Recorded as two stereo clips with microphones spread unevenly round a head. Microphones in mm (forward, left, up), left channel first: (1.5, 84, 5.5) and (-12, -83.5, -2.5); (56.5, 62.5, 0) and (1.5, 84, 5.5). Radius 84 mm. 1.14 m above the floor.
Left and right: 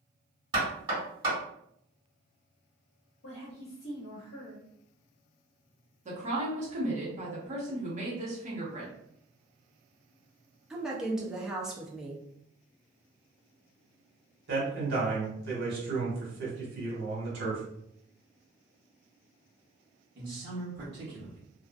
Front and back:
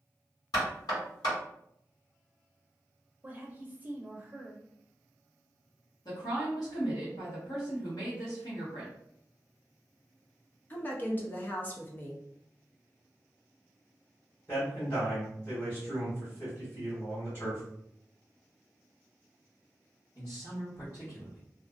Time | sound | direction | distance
0.5 | knocking | 30° right | 1.8 m
3.2 | a woman speaking | 90° left | 0.7 m
6.0 | a woman speaking | 45° right | 1.2 m
10.7 | a woman speaking | 15° right | 0.5 m
14.5 | a man speaking | 80° right | 1.4 m
20.1 | a man speaking | 80° right | 1.1 m